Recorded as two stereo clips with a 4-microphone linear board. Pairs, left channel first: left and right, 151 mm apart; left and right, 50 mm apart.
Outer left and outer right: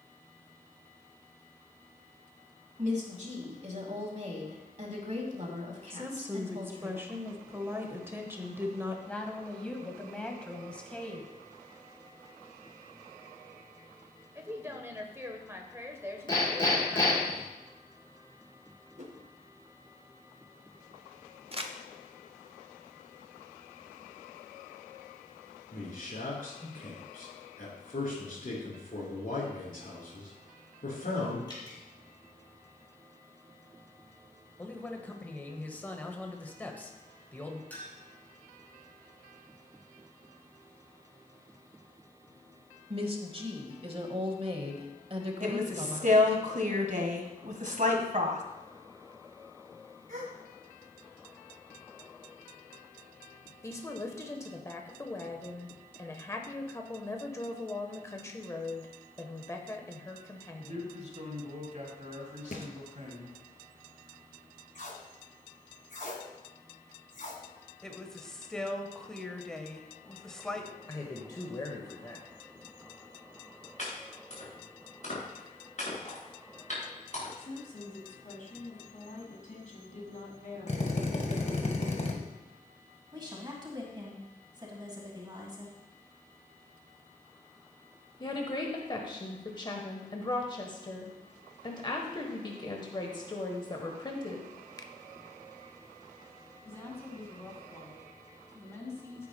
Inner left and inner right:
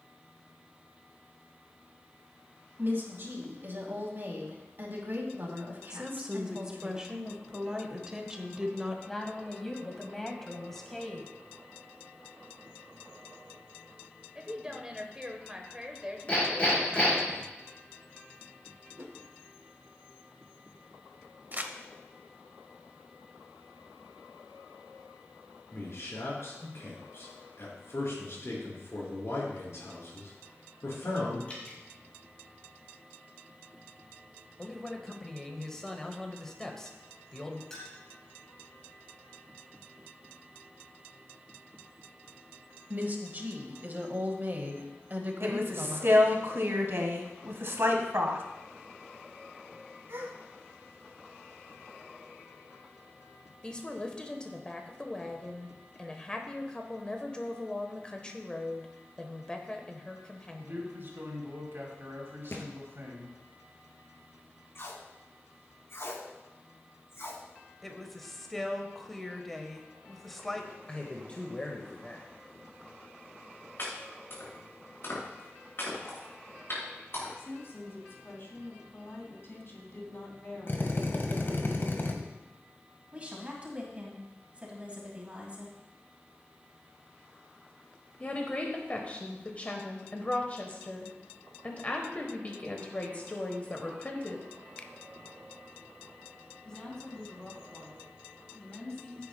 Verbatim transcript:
Miss G is an old maid and a great lover of cats. Simpson's expression of polite attention did not... Not only you, but the master in this cave. If you don't interfere with my prayers, there's no... These shops and camps, at first mistaken for the white man's houses, were found only when accompanying his son out onto the steps. The old... Miss G is an old maid and a great... It was a still, clear day with a slight frost. These were lifted into the back of the wagon, and a happier couple never drove along the country road than Rebecca and her companion. Duke is going to look after every single thing. It was a still, clear day with a slight... I had been too wary for that. Simpson's expression of polite attention did not vary. We shall have to whip him, said Elizabeth Eliza. He had a great affection for Chatham and Rochester, and after he began to write stories that were printed, his answer was a rough one. The men seemed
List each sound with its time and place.
2.8 s a woman speaking: 50° right (ahead or behind), 2.5 m
5.9 s a woman speaking: 15° right (ahead or behind), 1.2 m
9.1 s a woman speaking: 10° left (ahead or behind), 1.6 m
14.3 s a woman speaking: 15° right (ahead or behind), 1.0 m
16.3 s hammering: 30° left (ahead or behind), 4.5 m
19.0 s a whoosh: 55° right (ahead or behind), 1.6 m
21.5 s crumpling: 40° right (ahead or behind), 0.8 m
25.7 s a man speaking: 65° left (ahead or behind), 4 m
31.5 s dripping: 30° left (ahead or behind), 3 m
34.6 s a man speaking: 10° left (ahead or behind), 1.3 m
37.7 s a clink: 10° left (ahead or behind), 3 m
42.9 s a woman speaking: 40° right (ahead or behind), 1.5 m
45.4 s a woman speaking: 55° right (ahead or behind), 1.6 m
50.1 s a gasp: 60° right (ahead or behind), 2.5 m
53.6 s a woman speaking: 20° left (ahead or behind), 1.1 m
60.6 s a man speaking: 55° right (ahead or behind), 2.5 m
62.5 s a thud: 60° left (ahead or behind), 1.8 m
64.8 s tape being pulled: 60° left (ahead or behind), 1.7 m
67.8 s a woman speaking: 5° left (ahead or behind), 1.2 m
70.9 s a man speaking: 25° left (ahead or behind), 1.4 m
73.8 s chopping: 55° left (ahead or behind), 5 m
77.4 s a woman speaking: 60° left (ahead or behind), 2.5 m
80.7 s a drill: 50° left (ahead or behind), 1.5 m
83.1 s a woman speaking: 30° right (ahead or behind), 2 m
88.2 s a woman speaking: 30° left (ahead or behind), 1.1 m
94.8 s a finger snap: 25° left (ahead or behind), 0.7 m
96.7 s a woman speaking: 15° left (ahead or behind), 2.5 m